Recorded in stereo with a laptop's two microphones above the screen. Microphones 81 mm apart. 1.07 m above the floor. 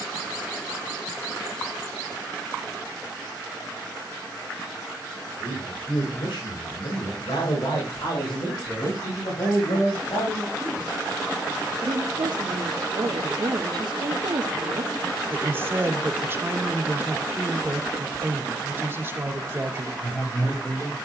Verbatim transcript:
Rather white college mix there, keeping the whole world out of the It is said that the Chinese are fear of pain, which is why the dragon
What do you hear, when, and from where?
5.4 s a man speaking: 80° left, 5 m; by 10.9 s 60° left (ahead or behind), 8.5 m
11.8 s a woman speaking: 65° right (ahead or behind), 1.6 m
15.3 s a woman speaking: 30° right (ahead or behind), 2.5 m
20.0 s a man speaking: 20° left (ahead or behind), 6 m